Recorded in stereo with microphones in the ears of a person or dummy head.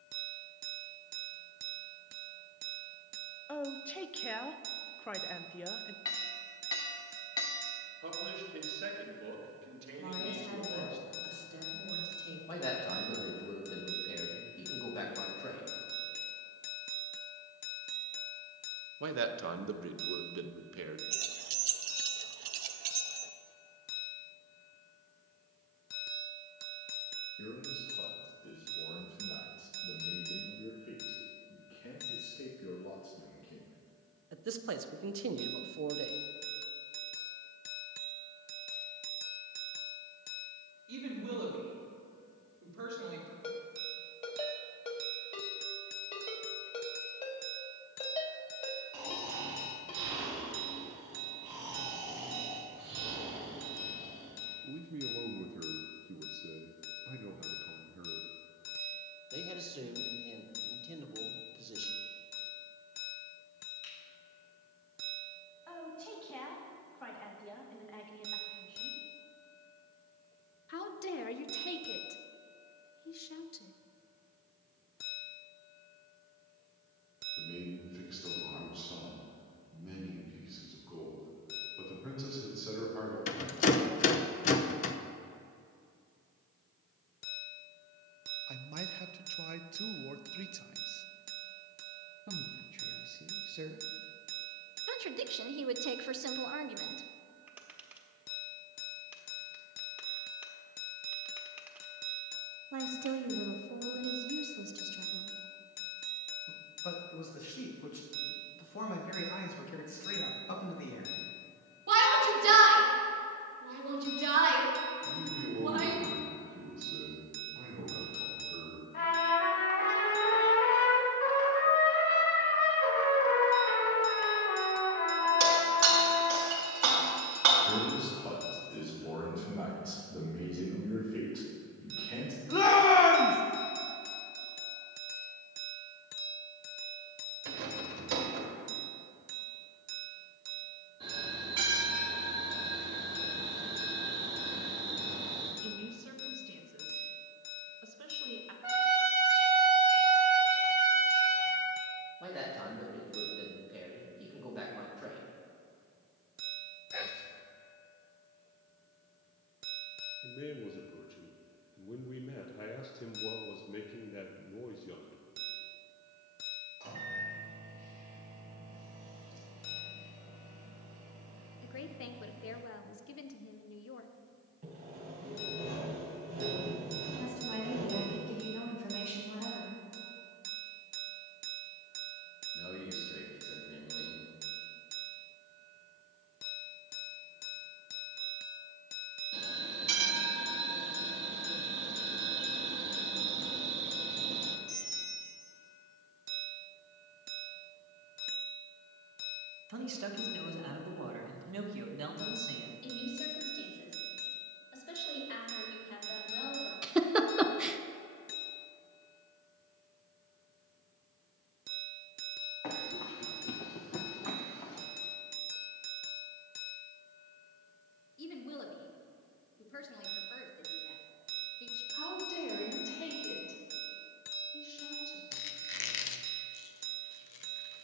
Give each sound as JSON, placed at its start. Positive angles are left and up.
{"t": 3.5, "sound": "a woman speaking", "side_deg": 10, "distance_m": 0.6}
{"t": 6.0, "sound": "a clink", "side_deg": 15, "distance_m": 0.7}
{"t": 8.0, "sound": "a man speaking", "side_deg": -55, "distance_m": 1.9}
{"t": 10.0, "sound": "a woman speaking", "side_deg": -75, "distance_m": 2.5}
{"t": 12.5, "sound": "a man speaking", "side_deg": 20, "distance_m": 1.9}
{"t": 19.0, "sound": "a man speaking", "side_deg": -75, "distance_m": 0.7}
{"t": 21.1, "sound": "keys jangling", "side_deg": -50, "distance_m": 0.6}
{"t": 27.4, "sound": "a man speaking", "side_deg": 60, "distance_m": 1.4}
{"t": 34.3, "sound": "a man speaking", "side_deg": -60, "distance_m": 0.6}
{"t": 40.9, "sound": "a woman speaking", "side_deg": -65, "distance_m": 3.0}
{"t": 43.4, "sound": "a ringtone", "side_deg": 40, "distance_m": 1.9}
{"t": 48.9, "sound": "snoring", "side_deg": -15, "distance_m": 3.0}
{"t": 54.6, "sound": "a man speaking", "side_deg": -50, "distance_m": 0.7}
{"t": 59.3, "sound": "a man speaking", "side_deg": -30, "distance_m": 1.3}
{"t": 63.8, "sound": "a finger snap", "side_deg": 85, "distance_m": 4.0}
{"t": 65.7, "sound": "a woman speaking", "side_deg": 5, "distance_m": 1.8}
{"t": 70.7, "sound": "a woman speaking", "side_deg": 45, "distance_m": 0.6}
{"t": 77.4, "sound": "a man speaking", "side_deg": 0, "distance_m": 3.0}
{"t": 83.3, "sound": "a rattle", "side_deg": 45, "distance_m": 0.7}
{"t": 88.5, "sound": "a man speaking", "side_deg": -40, "distance_m": 0.5}
{"t": 92.3, "sound": "a man speaking", "side_deg": -40, "distance_m": 0.5}
{"t": 94.9, "sound": "a woman speaking", "side_deg": -65, "distance_m": 0.6}
{"t": 97.5, "sound": "tapping", "side_deg": -10, "distance_m": 1.3}
{"t": 102.7, "sound": "a woman speaking", "side_deg": -80, "distance_m": 0.7}
{"t": 106.5, "sound": "a man speaking", "side_deg": 40, "distance_m": 1.6}
{"t": 111.9, "sound": "a shout", "side_deg": -55, "distance_m": 2.5}
{"t": 115.0, "sound": "a man speaking", "side_deg": -40, "distance_m": 4.0}
{"t": 118.9, "sound": "a trumpet", "side_deg": 55, "distance_m": 2.5}
{"t": 125.4, "sound": "breaking glass", "side_deg": -70, "distance_m": 3.0}
{"t": 127.7, "sound": "a man speaking", "side_deg": 5, "distance_m": 4.5}
{"t": 132.5, "sound": "a shout", "side_deg": 20, "distance_m": 1.2}
{"t": 137.4, "sound": "a rattle", "side_deg": -60, "distance_m": 1.9}
{"t": 141.0, "sound": "a bell", "side_deg": -25, "distance_m": 1.2}
{"t": 145.6, "sound": "a woman speaking", "side_deg": -65, "distance_m": 1.5}
{"t": 148.6, "sound": "a trumpet", "side_deg": -15, "distance_m": 3.5}
{"t": 152.2, "sound": "a man speaking", "side_deg": -5, "distance_m": 1.9}
{"t": 156.9, "sound": "whispering", "side_deg": -10, "distance_m": 0.8}
{"t": 160.2, "sound": "a man speaking", "side_deg": 25, "distance_m": 0.8}
{"t": 166.8, "sound": "a microwave", "side_deg": -40, "distance_m": 2.0}
{"t": 171.6, "sound": "a woman speaking", "side_deg": 60, "distance_m": 0.6}
{"t": 174.6, "sound": "sawing", "side_deg": -40, "distance_m": 2.5}
{"t": 177.2, "sound": "a woman speaking", "side_deg": 35, "distance_m": 4.0}
{"t": 182.5, "sound": "a man speaking", "side_deg": 55, "distance_m": 2.0}
{"t": 189.3, "sound": "a bell", "side_deg": -35, "distance_m": 1.1}
{"t": 194.7, "sound": "a bell", "side_deg": 20, "distance_m": 4.5}
{"t": 199.7, "sound": "a man speaking", "side_deg": -85, "distance_m": 1.8}
{"t": 202.8, "sound": "a woman speaking", "side_deg": 65, "distance_m": 4.0}
{"t": 206.8, "sound": "a giggle", "side_deg": -5, "distance_m": 0.5}
{"t": 212.6, "sound": "running footsteps", "side_deg": 30, "distance_m": 2.0}
{"t": 218.2, "sound": "a woman speaking", "side_deg": 50, "distance_m": 2.0}
{"t": 221.9, "sound": "a woman speaking", "side_deg": 75, "distance_m": 4.0}
{"t": 225.3, "sound": "a squeak", "side_deg": 75, "distance_m": 0.7}